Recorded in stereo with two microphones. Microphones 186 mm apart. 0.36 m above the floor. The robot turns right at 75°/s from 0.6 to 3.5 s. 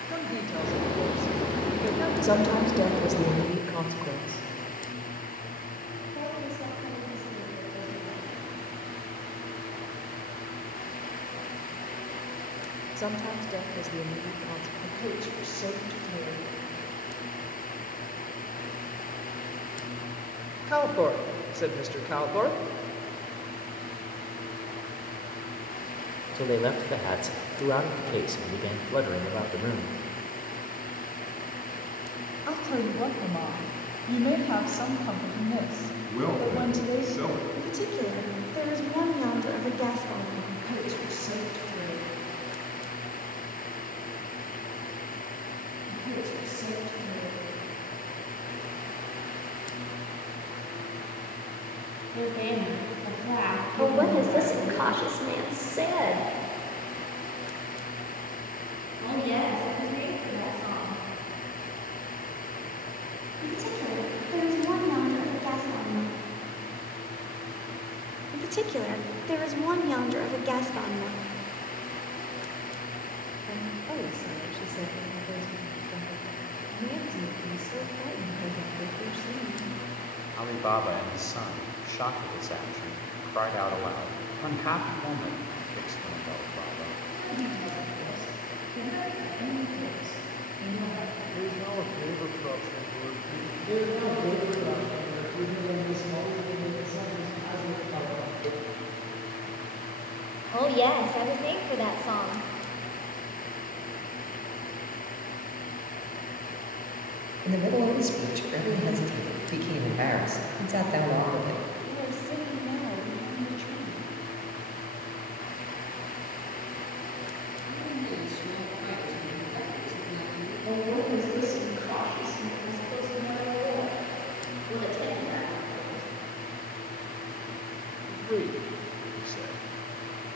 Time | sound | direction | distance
0.1 | a woman speaking | 20° left (ahead or behind) | 0.9 m
2.2 | a woman speaking | 20° left (ahead or behind) | 1.1 m
6.1 | a woman speaking | 45° left (ahead or behind) | 1.7 m
13.0 | a woman speaking | 20° left (ahead or behind) | 0.9 m
14.8 | a woman speaking | 30° left (ahead or behind) | 1.7 m
20.7 | a woman speaking | centre (ahead or behind) | 0.8 m
26.4 | a man speaking | 25° left (ahead or behind) | 0.9 m
32.5 | a woman speaking | 25° left (ahead or behind) | 1.5 m
36.0 | a man speaking | centre (ahead or behind) | 2.5 m
37.5 | a woman speaking | 20° left (ahead or behind) | 1.6 m
40.5 | a woman speaking | 60° right (ahead or behind) | 2 m
45.9 | a woman speaking | 40° right (ahead or behind) | 3.5 m
52.1 | a woman speaking | 50° left (ahead or behind) | 2 m
53.8 | a woman speaking | 15° right (ahead or behind) | 1.1 m
59.0 | a woman speaking | 70° left (ahead or behind) | 3 m
63.4 | a woman speaking | 15° right (ahead or behind) | 3.5 m
68.3 | a woman speaking | centre (ahead or behind) | 0.9 m
73.5 | a woman speaking | 5° left (ahead or behind) | 1.0 m
80.4 | a man speaking | 20° left (ahead or behind) | 1.3 m
87.2 | a woman speaking | 45° right (ahead or behind) | 4 m
91.2 | a man speaking | 20° left (ahead or behind) | 1.2 m
93.6 | a man speaking | 25° left (ahead or behind) | 7 m
98.4 | a cowbell | 50° left (ahead or behind) | 0.5 m
100.5 | a woman speaking | 30° left (ahead or behind) | 1.1 m
107.5 | a man speaking | 50° right (ahead or behind) | 1.8 m
111.8 | a woman speaking | 35° left (ahead or behind) | 1.5 m
117.7 | a man speaking | 65° left (ahead or behind) | 3 m
120.7 | a woman speaking | 15° right (ahead or behind) | 5 m
122.7 | a woman speaking | 25° left (ahead or behind) | 5 m
128.1 | a man speaking | 10° left (ahead or behind) | 0.9 m